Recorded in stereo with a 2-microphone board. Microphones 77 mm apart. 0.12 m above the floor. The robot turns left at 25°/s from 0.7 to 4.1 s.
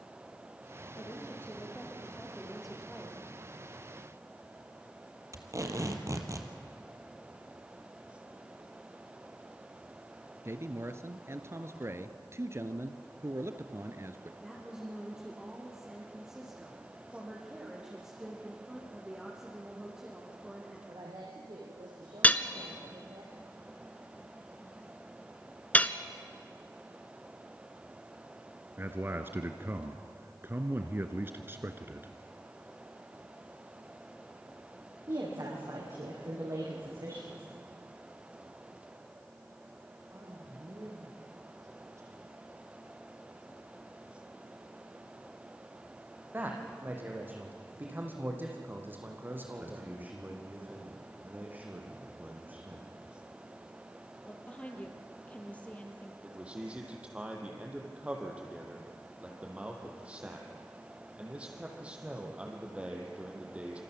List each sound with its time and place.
1.0 s a woman speaking: 40° left, 5 m; by 3.2 s 15° right, 5 m
5.3 s tape being pulled: 45° right (ahead or behind), 2.5 m
10.4 s a man speaking: 35° right (ahead or behind), 1.6 m
14.4 s a woman speaking: 5° right (ahead or behind), 4.5 m
20.9 s a woman speaking: 70° right (ahead or behind), 4.5 m
22.2 s hammering: 20° left (ahead or behind), 0.8 m
28.8 s a man speaking: 30° right (ahead or behind), 1.3 m
35.1 s a woman speaking: 50° right (ahead or behind), 8.5 m
40.1 s a man speaking: 40° right (ahead or behind), 5 m
46.3 s a man speaking: 25° right (ahead or behind), 5 m
49.6 s a man speaking: 25° right (ahead or behind), 5.5 m
54.2 s a woman speaking: 15° left (ahead or behind), 3.5 m
56.2 s a man speaking: 15° right (ahead or behind), 4.5 m